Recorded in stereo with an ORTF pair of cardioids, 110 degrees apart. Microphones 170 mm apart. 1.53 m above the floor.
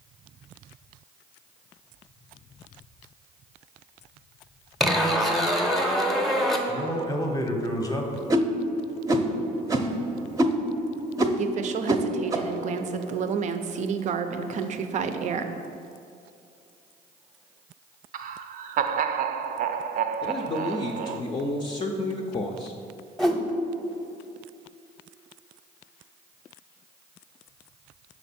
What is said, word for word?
Elevator goes up. The official hesitated and glanced at the little man's seedy garb and countrified air. It is believed to be almost certainly the cause.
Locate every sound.
4.8 s a zipper: straight ahead, 0.8 m
6.7 s a man speaking: 20° left, 0.8 m
8.3 s a whoosh: 20° right, 0.7 m
11.4 s a woman speaking: 45° right, 0.6 m
18.1 s laughter: 55° right, 0.6 m
20.2 s a man speaking: 30° left, 0.5 m
23.2 s a whoosh: straight ahead, 0.9 m